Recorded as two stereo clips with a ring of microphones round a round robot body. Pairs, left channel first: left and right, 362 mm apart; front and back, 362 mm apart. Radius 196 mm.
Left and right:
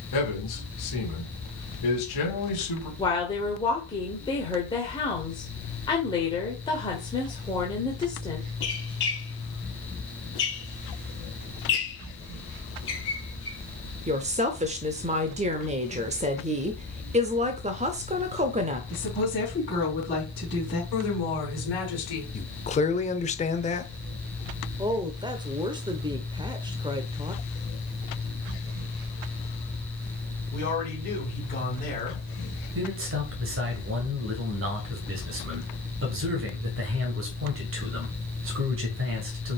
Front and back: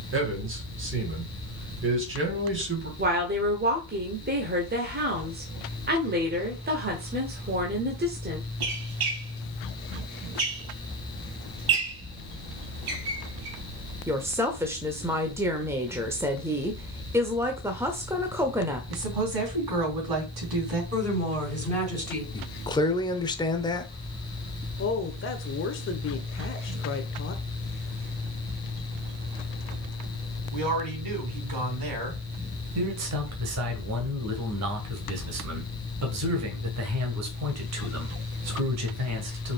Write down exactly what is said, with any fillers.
Evans, seaman, is generally super... While they were walking, they heard the hounds, and later the huntsman's horn in the distance. Your selfishness, my dear Major, said he, is like the husk on a coconut. I suppose every girl would like to do that. Furthermore, His Majesty... You clearly understand that? Oh, that's worse than being patched, cried Tot. We already knew he'd gone there. Beard stopped beside one little knot of businessmen. Observing that the hand was pointed to them, Scrooge advanced to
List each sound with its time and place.
0.1 s a man speaking: 125° left, 3 m
3.0 s a woman speaking: 155° left, 1.3 m
8.6 s a squeak: 155° left, 3.5 m
14.1 s a woman speaking: 110° right, 0.8 m
18.9 s a woman speaking: 165° left, 3.5 m
20.9 s a woman speaking: 105° left, 3 m
22.3 s a man speaking: 60° left, 0.8 m
24.8 s a woman speaking: 20° right, 0.9 m
30.5 s a man speaking: 160° left, 3.5 m
32.8 s a man speaking: 140° right, 1.7 m